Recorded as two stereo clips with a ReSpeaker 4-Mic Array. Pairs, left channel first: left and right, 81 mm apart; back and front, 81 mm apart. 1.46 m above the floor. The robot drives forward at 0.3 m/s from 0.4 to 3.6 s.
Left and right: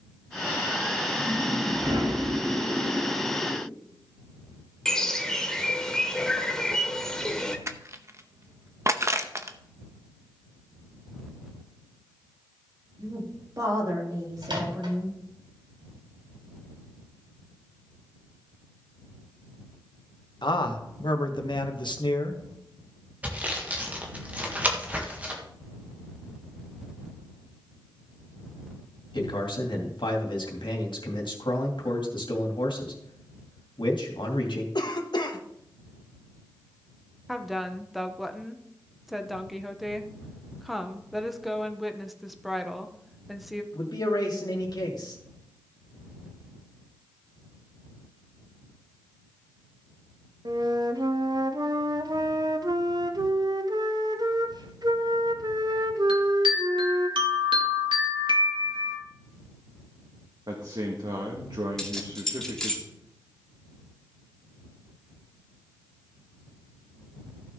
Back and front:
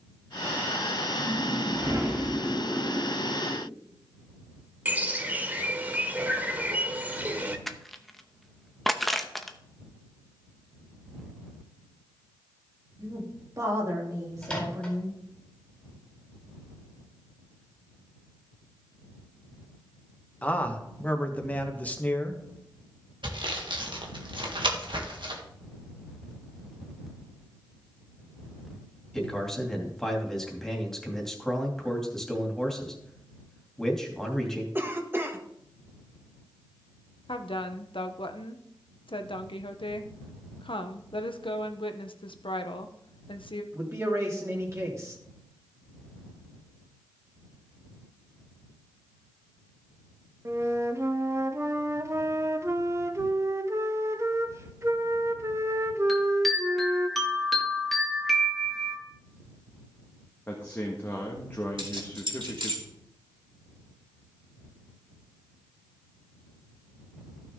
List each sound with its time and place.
1.2 s a whoosh: 50° right, 3 m; by 3.6 s 60° right, 3 m
4.8 s a bird: 20° left, 1.2 m
7.7 s crushing: 95° right, 0.7 m
13.0 s a woman speaking: 50° right, 3.5 m
14.4 s a microwave: 100° right, 4 m
20.4 s a man speaking: 110° left, 1.4 m
23.2 s sawing: 20° right, 1.7 m
29.1 s a man speaking: 95° left, 2.5 m
34.8 s a cough: 65° left, 1.5 m
37.3 s a woman speaking: straight behind, 1.0 m
43.7 s a man speaking: 55° left, 3 m
50.5 s a flute: 55° right, 0.8 m
56.1 s a chime: 90° right, 2 m
60.5 s a man speaking: 115° right, 1.5 m
61.8 s keys jangling: 5° left, 2.5 m